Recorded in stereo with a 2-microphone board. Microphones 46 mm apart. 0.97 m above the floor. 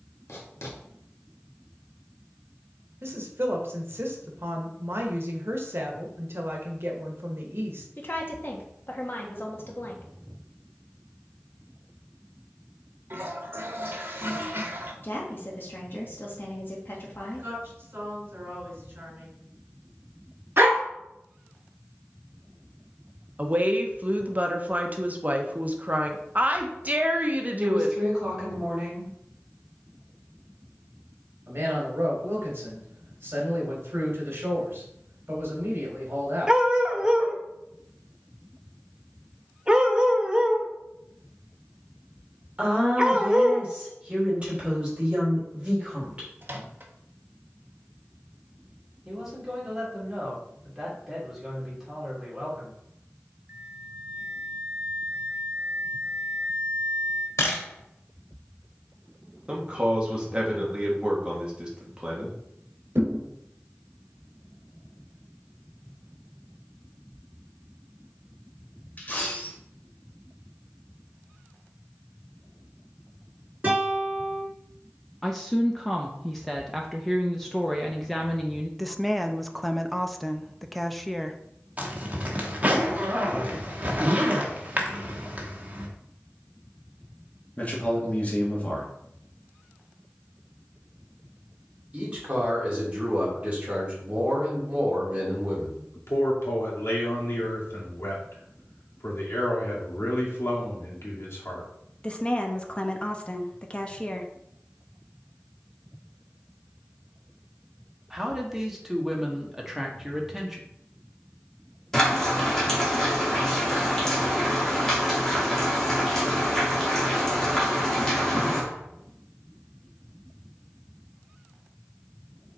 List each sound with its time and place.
0.3 s writing: 75° left (ahead or behind), 1.5 m
3.0 s a woman speaking: 55° right (ahead or behind), 1.3 m
8.0 s a woman speaking: 50° left (ahead or behind), 1.3 m
13.1 s a toilet flushing: 55° right (ahead or behind), 0.9 m
15.0 s a woman speaking: 45° left (ahead or behind), 1.9 m
17.4 s a woman speaking: 55° right (ahead or behind), 4 m
20.6 s a dog barking: 55° right (ahead or behind), 3.5 m
23.4 s a woman speaking: 35° right (ahead or behind), 0.8 m
27.6 s a woman speaking: 25° right (ahead or behind), 3.5 m
31.5 s a man speaking: 55° right (ahead or behind), 3 m
36.5 s a dog barking: 15° right (ahead or behind), 1.1 m
42.6 s a woman speaking: 25° right (ahead or behind), 3.5 m
46.4 s a microwave: 50° right (ahead or behind), 1.0 m
49.0 s a man speaking: 10° right (ahead or behind), 3 m
53.5 s a flute: 55° right (ahead or behind), 1.4 m
57.4 s a camera shutter: 75° left (ahead or behind), 2.5 m
59.5 s a man speaking: 20° right (ahead or behind), 1.8 m
63.0 s a thud: 60° right (ahead or behind), 2 m
69.0 s a dropped coin: 35° left (ahead or behind), 2 m
73.6 s a guitar: 35° right (ahead or behind), 3.5 m
75.2 s a woman speaking: 5° left (ahead or behind), 0.6 m
78.8 s a woman speaking: centre (ahead or behind), 0.6 m
81.8 s a zipper: 35° right (ahead or behind), 1.4 m
87.6 s a man speaking: 30° left (ahead or behind), 1.9 m
91.9 s a man speaking: 30° right (ahead or behind), 3 m
95.9 s a man speaking: 60° left (ahead or behind), 2 m
102.0 s a woman speaking: 20° left (ahead or behind), 0.8 m
108.1 s a man speaking: 10° right (ahead or behind), 1.4 m
111.9 s frying: 5° left (ahead or behind), 2.5 m